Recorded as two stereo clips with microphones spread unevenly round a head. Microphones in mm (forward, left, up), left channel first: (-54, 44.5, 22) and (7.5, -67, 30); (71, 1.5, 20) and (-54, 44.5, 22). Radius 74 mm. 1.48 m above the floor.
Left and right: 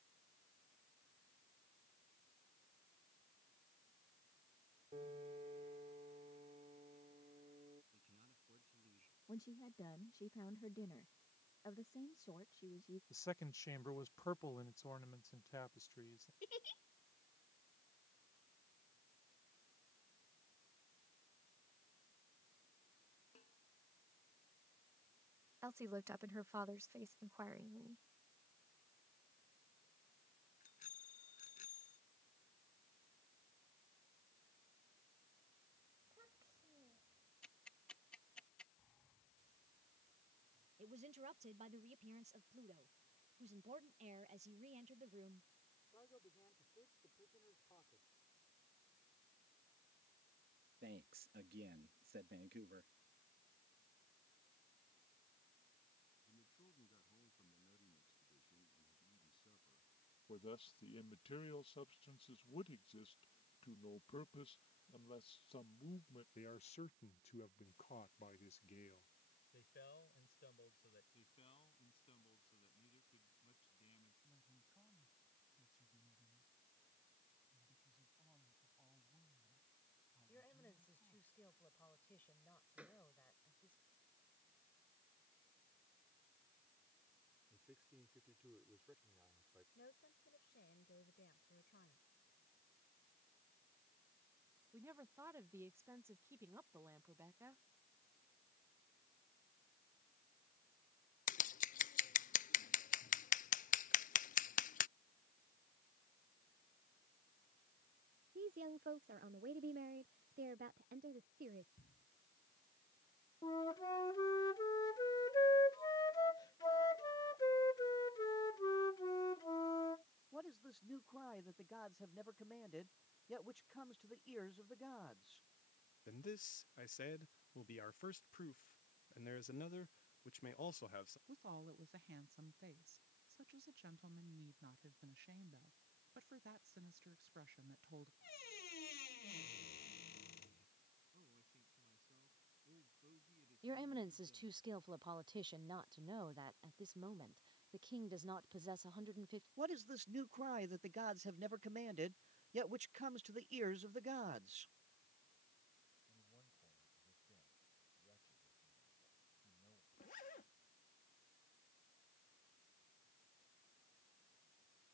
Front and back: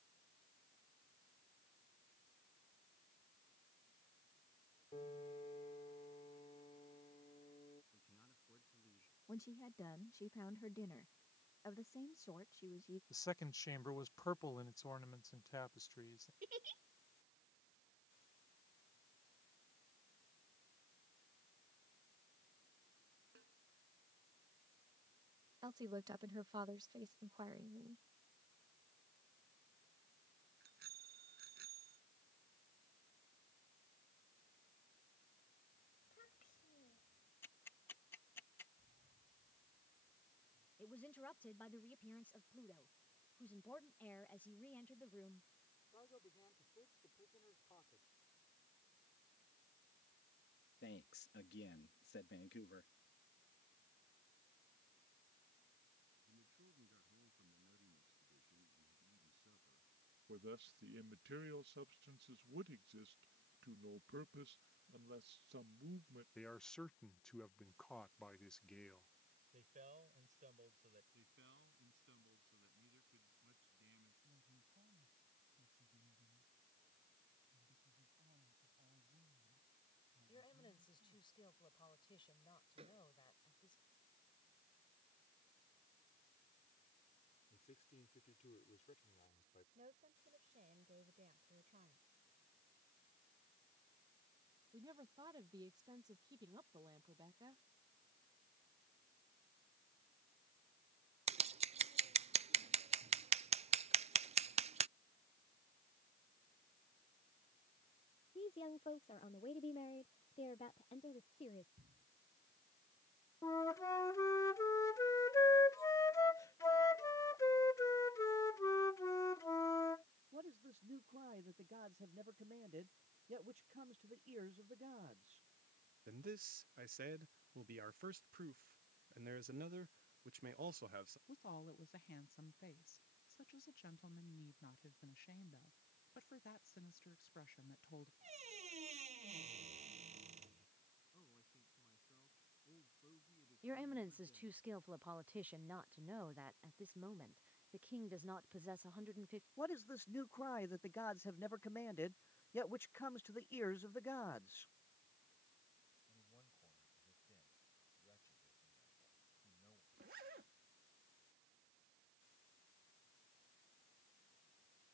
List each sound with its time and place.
4.9 s a piano: 60° right
7.9 s a man speaking: 100° right
9.3 s a woman speaking: 50° left
13.1 s a man speaking: 50° left
16.4 s a giggle: 140° left
23.4 s a snare drum: 160° left
25.6 s a woman speaking: 130° right
30.6 s a bicycle bell: 150° left
36.0 s a child speaking: 5° left
37.4 s ticking: 35° left
38.8 s a sliding door: 155° right
40.8 s a woman speaking: 100° right
45.9 s a man speaking: 45° left
50.8 s a man speaking: 35° right
56.2 s a man speaking: 175° left
60.3 s a man speaking: 165° left
66.3 s a man speaking: 65° left
69.5 s a man speaking: 125° left
71.1 s a man speaking: 170° left
74.2 s a woman speaking: 150° right
80.3 s a woman speaking: 40° left
82.8 s a gunshot: 140° right
87.5 s a man speaking: 20° left
89.8 s a woman speaking: 125° left
94.7 s a woman speaking: 130° right
101.3 s scissors: 120° left
108.3 s a woman speaking: 75° right
111.8 s a thud: 140° left
113.4 s a flute: 50° left
120.3 s a man speaking: 150° right
126.1 s a man speaking: 140° left
131.3 s a woman speaking: 50° right
138.2 s a squeak: 125° left
141.1 s a man speaking: 95° right
143.6 s a woman speaking: 120° right
149.6 s a man speaking: 95° right
156.1 s a man speaking: 50° left
159.9 s a zipper: 145° left